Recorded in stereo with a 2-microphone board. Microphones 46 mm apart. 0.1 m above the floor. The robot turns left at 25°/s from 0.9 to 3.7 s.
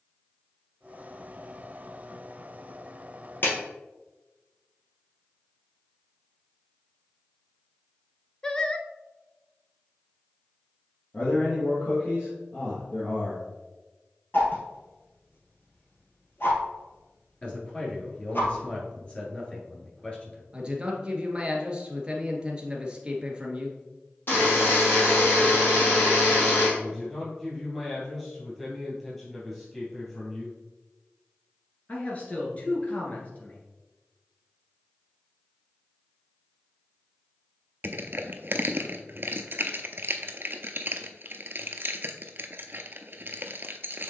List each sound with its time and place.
3.4 s a clap: 55° left (ahead or behind), 2 m
8.4 s singing: 15° left (ahead or behind), 0.5 m
11.1 s a man speaking: 50° left (ahead or behind), 2.5 m
14.3 s a whoosh: 55° left (ahead or behind), 2 m
17.4 s a man speaking: 25° left (ahead or behind), 2 m
20.5 s a man speaking: 20° right (ahead or behind), 1.4 m
24.3 s a buzzer: 50° left (ahead or behind), 3 m
26.8 s a man speaking: 10° left (ahead or behind), 2.5 m
31.9 s a man speaking: 35° left (ahead or behind), 1.5 m
37.8 s crushing: 50° right (ahead or behind), 0.6 m